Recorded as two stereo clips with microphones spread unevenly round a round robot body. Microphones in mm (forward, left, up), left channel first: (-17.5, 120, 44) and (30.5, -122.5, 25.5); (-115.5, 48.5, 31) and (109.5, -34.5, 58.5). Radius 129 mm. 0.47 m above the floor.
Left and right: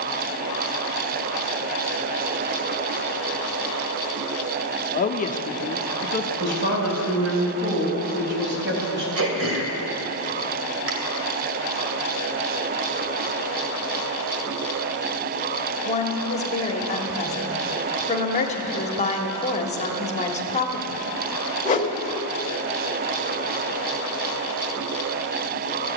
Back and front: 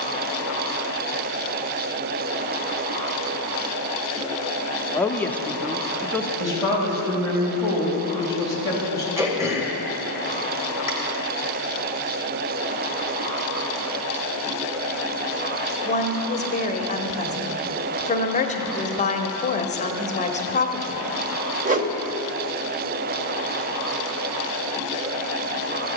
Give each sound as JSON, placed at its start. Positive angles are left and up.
{"t": 4.9, "sound": "a woman speaking", "azimuth_deg": 100, "distance_m": 0.9}
{"t": 6.4, "sound": "a woman speaking", "azimuth_deg": -125, "distance_m": 4.0}
{"t": 9.2, "sound": "throat clearing", "azimuth_deg": -100, "distance_m": 1.9}
{"t": 15.8, "sound": "a woman speaking", "azimuth_deg": 150, "distance_m": 1.3}
{"t": 21.6, "sound": "a whoosh", "azimuth_deg": 40, "distance_m": 1.0}